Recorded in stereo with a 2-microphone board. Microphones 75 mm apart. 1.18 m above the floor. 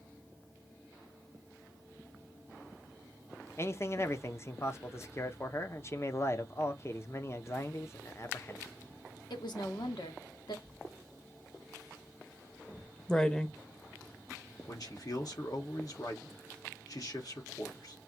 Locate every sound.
3.6 s a man speaking: 35° left (ahead or behind), 0.6 m
9.3 s a woman speaking: 70° left (ahead or behind), 1.3 m
10.7 s writing: 10° left (ahead or behind), 0.6 m
14.7 s a man speaking: 55° left (ahead or behind), 1.4 m